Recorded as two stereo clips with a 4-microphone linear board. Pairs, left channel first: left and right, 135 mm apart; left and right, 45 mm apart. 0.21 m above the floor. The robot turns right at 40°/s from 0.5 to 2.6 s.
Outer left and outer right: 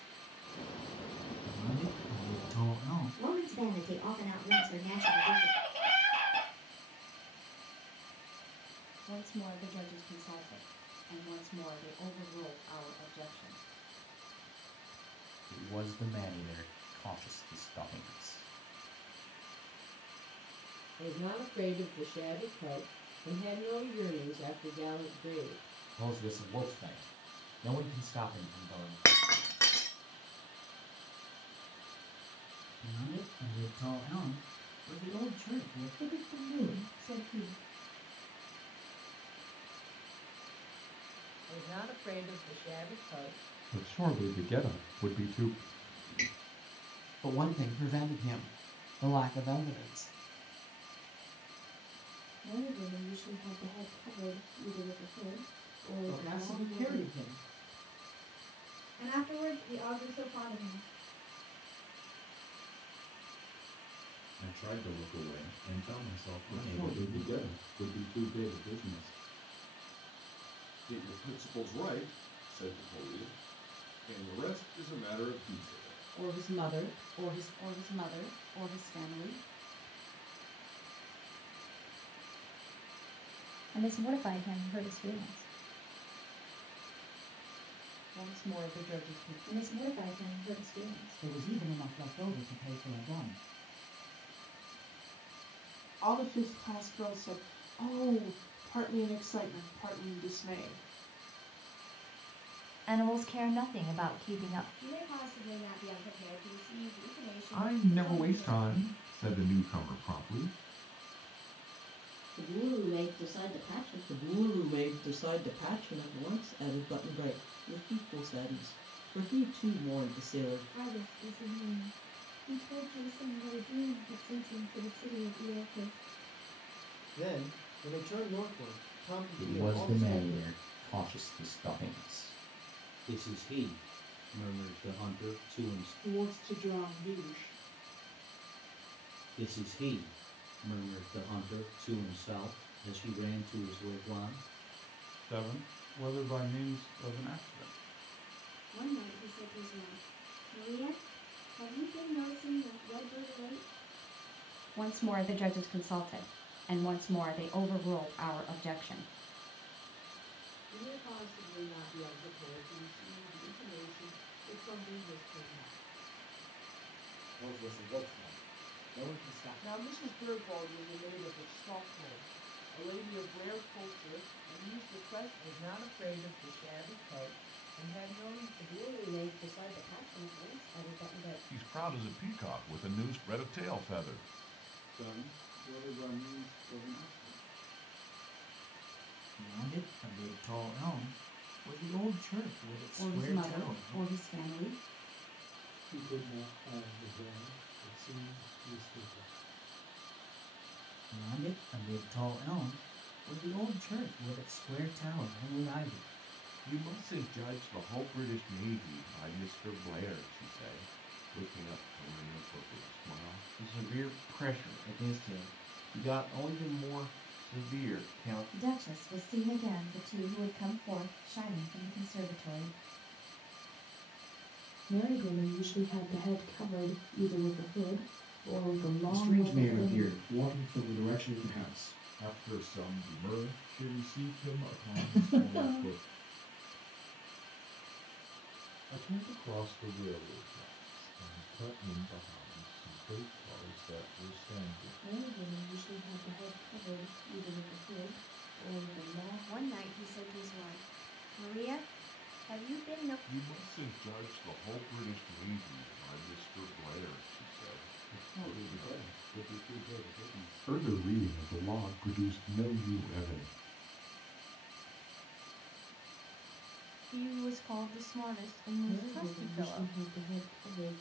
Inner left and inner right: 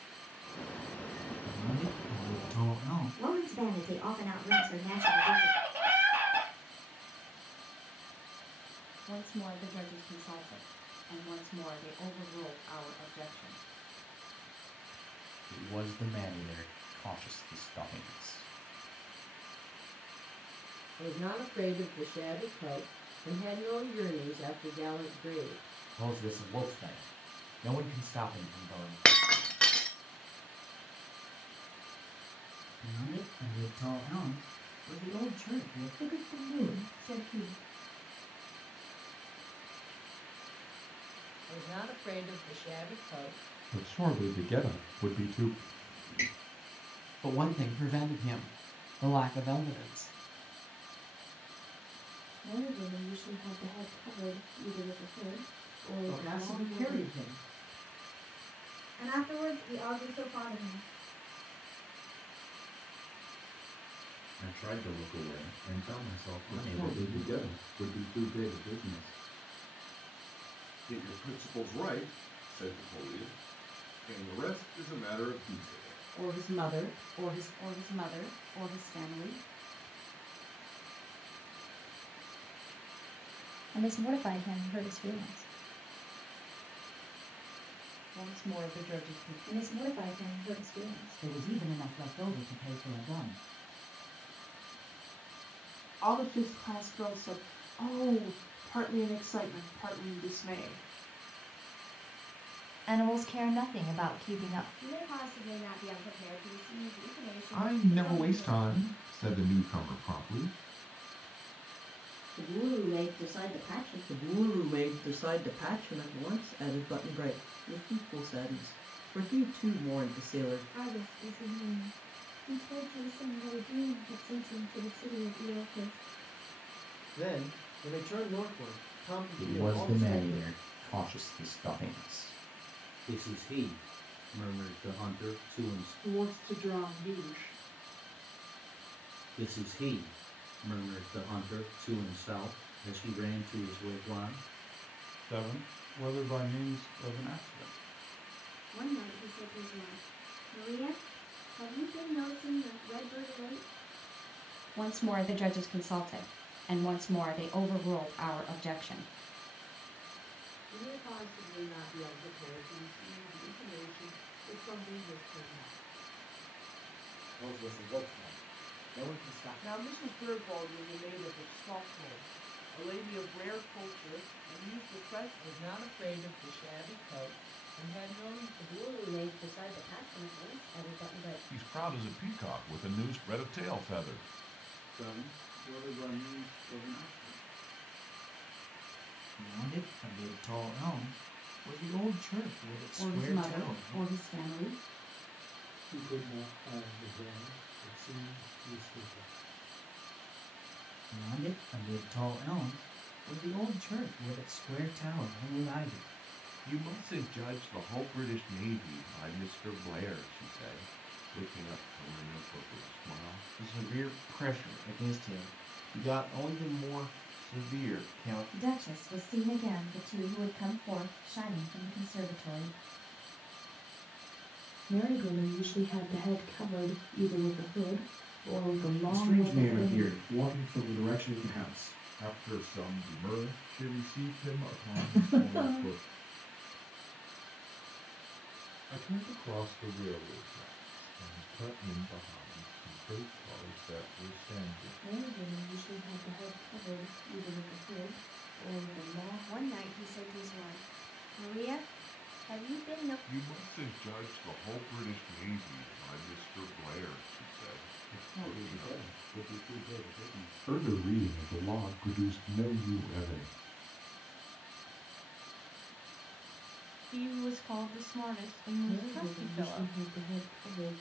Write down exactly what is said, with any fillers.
Vale, molto... no. Lawrence Velocity often outruns their national edition. Once more the judges consulted, and once more they overruled our objection. It was the man-eater cautiously stopping us. I was not afraid of the shabby coat, and had no yearnings after gallant graves. Calls this a wolf's bane. No one can stop him from going. Vale, and the tall elm was the old church. Look at the moon, said he. I was not afraid of the shabby coat. But surely the geta would be too. But one thing prevented him, the lack of evidence. One of them usually had the head covered either with a hood or with a long carried him. And afterwards, we all grew so fond of him. I tried to look away and found myself unable to do together would be too big a business. Get your principles right, said Napoleon, and the rest is a matter of detail. Or his mother, or his or his mother, or his family. And this mortified him and hurt his feelings. Once more the judges concluded. And this mortified him and hurt his feelings. There was even enough left over to pay for a gun. All the fifth class girls said, "Oh," partly in excitement, partly in dismay. Animals care nothing about keeping up. You may possibly not be unprepared to receive information. I never waste time, said the newcomer promptly. The guru made beside the passion. The guru made beside the passion at once, added Button Bright, with equal sadness. For he too mourned the sailor. August is the name. He told Jason that a dream had sent him to the city of Iolcus. Then, when they turned northward, Tom could It was the man-eater, cautiously stopping us. This is he, murmured the hunter to him. Who wants to draw leash? This is he, murmured the hunter to himself as he ran to his wigwam. Seven, whether by means of an accident. One night he said to his wife, "Maria, have you been noticing the redbird lake?" Once more the judges consulted, and once more they overruled our objection. You may possibly not be unprepared to receive the information if something has turned out. Those was the wolfman. No one can stop. Now Missus Birdwald was a native of Stockholm, a lady of rare culture, and used the press was not afraid of the shabby coat, and had known the guru made beside the passion of once added Button Bright. He's proud as a peacock with a new spread of tail feathers. Son, whether by means of an accident. Beyond it, a big tall elm, was the old church with its or square mother, tower. Or his family. He did not have the brain, it seemed useless. Beyond it, a big tall elm, was the old church with its square tower hung with ivy. You mustn't judge the whole British Navy by Mister Blair, she said, looking up from her notebook with a smile. The severe pressure against him got only more severe, Count. The Duchess was seen again, the two who had come forth, shining from the conservatory. Married women usually had the head covered either with a hood or with a long... A strange man appeared, walking from the direction of the house. After some demur, they received him upon his own foot. I turned across the railway tracks and cut in behind two freight cars that were standing. Married women usually had the head covered either with a hood or with a long... One night he said to his wife, "Maria, have you been no... You mustn't judge the whole British Navy by Mister Blair," she said. Further reading of the log produced no new evidence. He was called the smartest and most trusty fellow. The head covered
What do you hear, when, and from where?
1.4 s a man speaking: 10° right, 2.5 m; by 3.1 s 35° left, 2.5 m
3.2 s a woman speaking: 65° right (ahead or behind), 3.5 m
4.5 s a scream: 70° right (ahead or behind), 3.5 m
9.1 s a woman speaking: 45° left (ahead or behind), 1.8 m
15.5 s a man speaking: 20° left (ahead or behind), 1.4 m
21.0 s a woman speaking: 60° right (ahead or behind), 3 m
26.0 s a man speaking: 35° right (ahead or behind), 1.8 m
29.1 s breaking glass: 20° left (ahead or behind), 1.3 m
32.8 s a man speaking: 20° left (ahead or behind), 2.5 m
36.0 s a woman speaking: 45° right (ahead or behind), 1.7 m
41.5 s a woman speaking: 10° right (ahead or behind), 1.2 m
43.7 s a man speaking: 5° left (ahead or behind), 1.1 m
45.6 s a squeak: 75° right (ahead or behind), 3 m
47.2 s a woman speaking: 30° left (ahead or behind), 1.6 m
52.4 s a woman speaking: 35° right (ahead or behind), 2.5 m
56.1 s a man speaking: 45° right (ahead or behind), 2.5 m
59.0 s a woman speaking: 70° right (ahead or behind), 5 m
64.4 s a man speaking: 45° left (ahead or behind), 3 m
66.5 s a man speaking: 45° left (ahead or behind), 3 m
70.9 s a man speaking: 50° left (ahead or behind), 2.5 m
76.2 s a woman speaking: 75° right (ahead or behind), 3.5 m
77.6 s a woman speaking: 35° right (ahead or behind), 1.9 m
83.7 s a woman speaking: 15° right (ahead or behind), 1.1 m
88.2 s a woman speaking: 20° right (ahead or behind), 1.1 m
89.5 s a woman speaking: 75° right (ahead or behind), 4.5 m
91.2 s a man speaking: 40° right (ahead or behind), 1.2 m
96.0 s a woman speaking: 45° left (ahead or behind), 2.5 m
102.9 s a woman speaking: 5° right (ahead or behind), 1.1 m
104.8 s a woman speaking: 50° left (ahead or behind), 2 m
107.5 s a man speaking: 15° left (ahead or behind), 2.5 m
112.4 s a woman speaking: 55° right (ahead or behind), 3.5 m
114.1 s a woman speaking: 55° right (ahead or behind), 2.5 m
120.7 s a woman speaking: 70° right (ahead or behind), 3.5 m
127.2 s a man speaking: 60° left (ahead or behind), 2.5 m
129.4 s a man speaking: 35° right (ahead or behind), 1.5 m
133.1 s a man speaking: 55° right (ahead or behind), 3 m
136.0 s a woman speaking: 55° right (ahead or behind), 4 m
139.4 s a man speaking: 60° right (ahead or behind), 3.5 m
145.3 s a man speaking: 5° right (ahead or behind), 1.3 m
148.7 s a woman speaking: 40° left (ahead or behind), 3.5 m
154.8 s a woman speaking: 10° left (ahead or behind), 1.5 m
160.7 s a woman speaking: 40° left (ahead or behind), 2.5 m
167.4 s a man speaking: 70° right (ahead or behind), 4.5 m
169.6 s a woman speaking: 35° left (ahead or behind), 1.2 m
175.4 s a woman speaking: 20° right (ahead or behind), 1.5 m
178.6 s a woman speaking: 50° left (ahead or behind), 3 m
181.5 s a man speaking: 5° right (ahead or behind), 0.9 m
185.0 s a man speaking: 65° right (ahead or behind), 3 m
189.4 s a man speaking: 15° right (ahead or behind), 1.5 m
193.0 s a woman speaking: 35° left (ahead or behind), 1.4 m
195.9 s a man speaking: 70° right (ahead or behind), 4.5 m
201.1 s a man speaking: 20° right (ahead or behind), 1.0 m
206.7 s a man speaking: 30° right (ahead or behind), 1.0 m
213.6 s a man speaking: 10° right (ahead or behind), 1.4 m
218.5 s a woman speaking: 30° right (ahead or behind), 1.3 m
224.9 s a woman speaking: 35° left (ahead or behind), 2.5 m
229.1 s a man speaking: 70° right (ahead or behind), 5 m
232.2 s a man speaking: 50° right (ahead or behind), 3.5 m
234.9 s a giggle: 75° right (ahead or behind), 4 m
238.9 s a man speaking: 50° right (ahead or behind), 3.5 m
245.0 s a woman speaking: 70° right (ahead or behind), 3.5 m
249.5 s a woman speaking: centre (ahead or behind), 1.1 m
253.3 s a man speaking: 40° left (ahead or behind), 1.4 m
258.1 s a man speaking: 35° left (ahead or behind), 1.9 m
260.7 s a man speaking: 5° left (ahead or behind), 1.9 m
267.1 s a woman speaking: 25° right (ahead or behind), 1.0 m
268.9 s a woman speaking: 60° left (ahead or behind), 3 m